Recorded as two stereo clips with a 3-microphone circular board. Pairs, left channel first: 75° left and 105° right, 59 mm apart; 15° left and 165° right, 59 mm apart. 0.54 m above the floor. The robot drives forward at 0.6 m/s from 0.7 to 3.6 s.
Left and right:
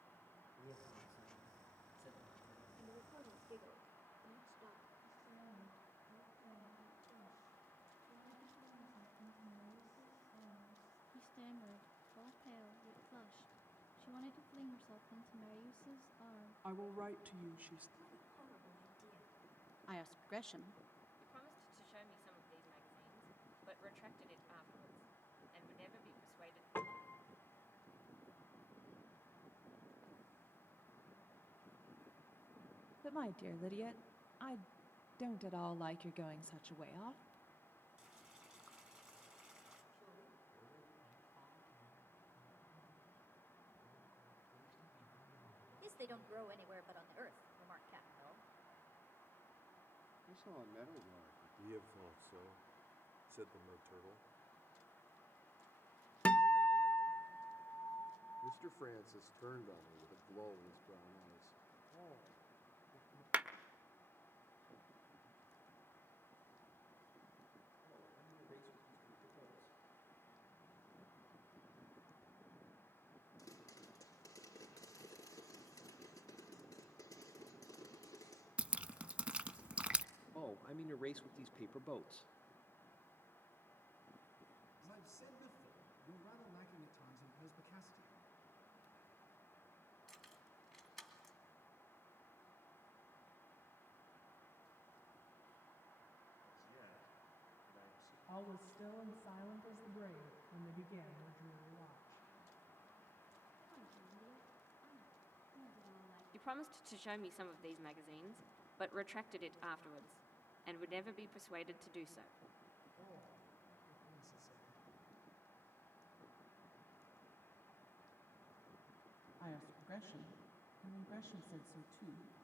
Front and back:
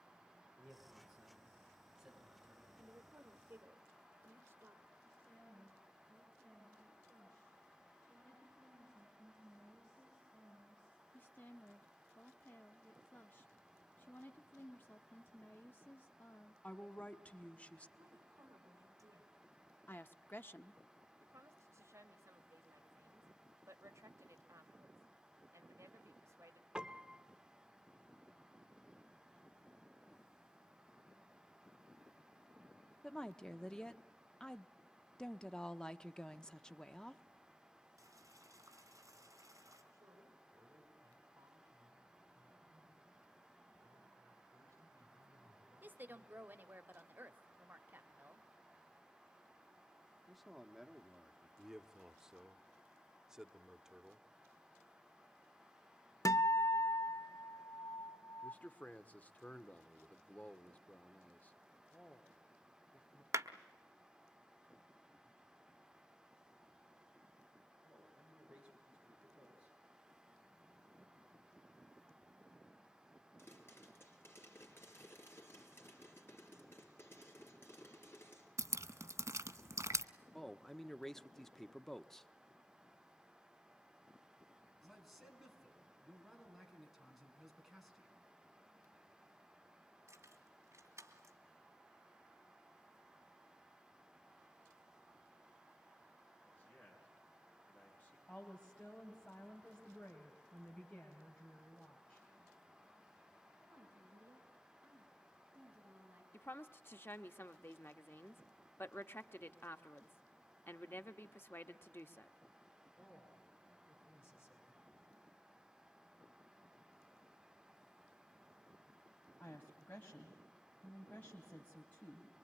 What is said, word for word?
你也不能吃，是的。你们放这个，你知道。He stammered, all pale, yet flushed. She wanted to fling herself into Marius's arms. I will write to you, she said. I asked Gresham. He promised to show me some of these magazines, but retracted it afterwards, and would never be persuaded to. But my dear Lydia, I don't at all like your going such a way off. Yes, they don't grow anywhere but on the earth, remarked Captain Hill. We saw a meadow lark. We have thought so, said the mer turtle. Mister Francis turned on her with a glow in his brown eyes. Oh. Oh, I mean a race with these paper boats. As I've said before, we're rather lacking at times in perspicacity. All was still and silent as the grave when they began their dreary watch. You promised to show me some of these magazines, but retracted it afterwards, and would never be persuaded to do so. Oh, if necessary. I asked Gresham, and then Gresham said so too.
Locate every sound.
0.6 s a man speaking: 110° left, 6.5 m; by 2.7 s 115° left, 7 m
2.8 s a woman speaking: 120° right, 1.1 m; by 4.9 s 145° right, 1.3 m
5.0 s a woman speaking: 85° left, 8 m
11.1 s a woman speaking: 30° left, 0.9 m
16.6 s a woman speaking: 45° right, 1.5 m
18.0 s a woman speaking: 170° left, 4.5 m
19.9 s a woman speaking: straight ahead, 0.8 m
21.2 s a woman speaking: 165° left, 2.0 m
26.8 s a piano: 120° left, 1.2 m
33.0 s a woman speaking: 70° left, 0.7 m
38.0 s boiling: 175° left, 4.5 m
39.9 s a man speaking: 170° left, 5 m
45.8 s a woman speaking: 125° right, 1.1 m
50.3 s a man speaking: 80° right, 1.1 m
51.6 s a man speaking: 90° right, 0.9 m
56.2 s a guitar: 10° left, 0.6 m
58.4 s a man speaking: 75° left, 1.2 m
61.9 s a man speaking: 65° left, 1.2 m
63.3 s a clap: 165° right, 1.2 m
67.8 s a man speaking: 125° left, 10 m
73.4 s a pop: 65° left, 5 m
78.6 s dripping: 170° right, 0.6 m
80.3 s a man speaking: 90° left, 0.6 m
84.8 s a man speaking: 110° left, 4.5 m
90.1 s keys jangling: 165° left, 2.5 m
96.4 s a man speaking: 80° left, 7.5 m
98.3 s a woman speaking: 85° left, 2.5 m
103.6 s a woman speaking: 135° left, 6 m
106.3 s a woman speaking: 15° right, 1.1 m
113.0 s a man speaking: 75° left, 8 m
119.4 s a woman speaking: 75° left, 3 m